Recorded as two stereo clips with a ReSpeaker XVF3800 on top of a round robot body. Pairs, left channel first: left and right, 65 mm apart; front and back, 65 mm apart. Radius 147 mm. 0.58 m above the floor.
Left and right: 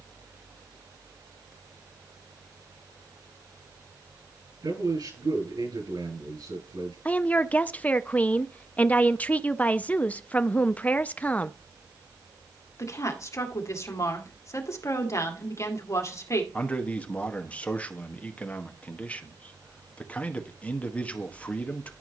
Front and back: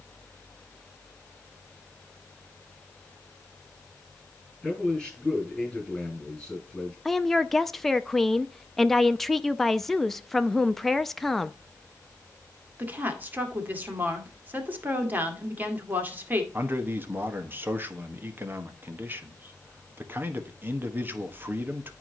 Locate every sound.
4.6 s a man speaking: 80° right, 7 m
7.0 s a woman speaking: 80° left, 0.7 m
12.8 s a woman speaking: 120° left, 2.0 m
16.5 s a man speaking: 145° left, 1.5 m